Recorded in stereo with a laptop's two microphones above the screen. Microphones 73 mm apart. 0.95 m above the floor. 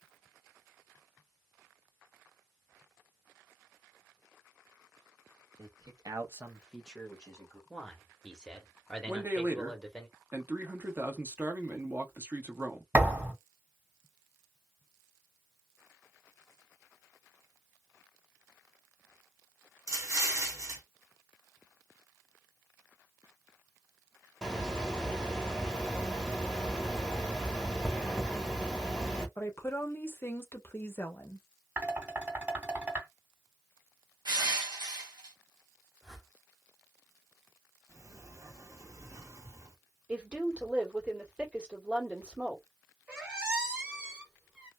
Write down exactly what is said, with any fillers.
And pick out some feature which is a good one, he said. Are they One not day capable later, of defending? And three hundred thousand starving men walked the streets of Rome. But I put on these things to please Ellen. If doomed to live within the thickest of London smoke.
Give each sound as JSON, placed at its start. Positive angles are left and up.
{"t": 5.6, "sound": "a man speaking", "side_deg": -70, "distance_m": 0.9}
{"t": 7.7, "sound": "a man speaking", "side_deg": 10, "distance_m": 0.8}
{"t": 9.1, "sound": "a man speaking", "side_deg": -25, "distance_m": 1.1}
{"t": 12.9, "sound": "a thud", "side_deg": -20, "distance_m": 1.9}
{"t": 19.9, "sound": "an explosion", "side_deg": -40, "distance_m": 1.2}
{"t": 24.4, "sound": "a hiss", "side_deg": 10, "distance_m": 1.4}
{"t": 29.4, "sound": "a woman speaking", "side_deg": 30, "distance_m": 0.5}
{"t": 31.8, "sound": "dishes clattering", "side_deg": -20, "distance_m": 1.9}
{"t": 34.2, "sound": "crushing", "side_deg": -70, "distance_m": 0.8}
{"t": 36.0, "sound": "a whoosh", "side_deg": 0, "distance_m": 1.5}
{"t": 37.9, "sound": "a sliding door", "side_deg": -45, "distance_m": 1.0}
{"t": 40.1, "sound": "a woman speaking", "side_deg": -15, "distance_m": 1.7}
{"t": 43.1, "sound": "a squeak", "side_deg": -15, "distance_m": 1.7}